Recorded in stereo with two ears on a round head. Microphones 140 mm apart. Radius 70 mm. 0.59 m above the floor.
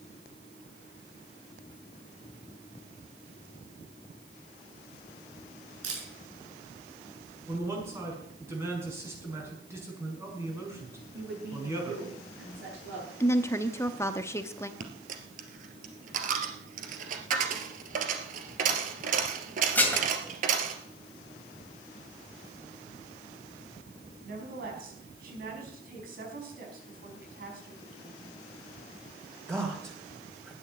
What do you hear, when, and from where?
5.8 s a camera shutter: 85° right, 6.5 m
7.5 s a man speaking: 15° right (ahead or behind), 5.5 m
11.1 s a woman speaking: 85° right, 10 m
13.2 s a woman speaking: 15° left (ahead or behind), 0.8 m
14.8 s a dropped coin: 55° right (ahead or behind), 2 m
19.8 s dishes clattering: 10° left (ahead or behind), 2 m
24.2 s a woman speaking: 60° right (ahead or behind), 5 m
29.5 s a man speaking: 15° right (ahead or behind), 2.5 m